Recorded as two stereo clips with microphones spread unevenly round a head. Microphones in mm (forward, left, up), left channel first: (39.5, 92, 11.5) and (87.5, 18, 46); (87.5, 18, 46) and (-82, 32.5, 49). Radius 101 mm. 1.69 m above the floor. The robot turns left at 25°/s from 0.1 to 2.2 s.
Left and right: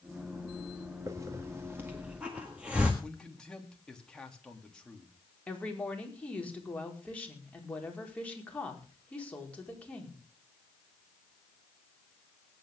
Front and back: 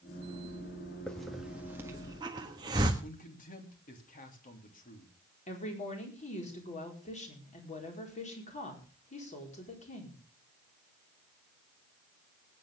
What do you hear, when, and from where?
1.1 s a hiss: 90° right, 1.4 m; by 2.9 s 120° right, 1.4 m
3.0 s a man speaking: 40° left, 3 m
5.5 s a woman speaking: 45° left, 4.5 m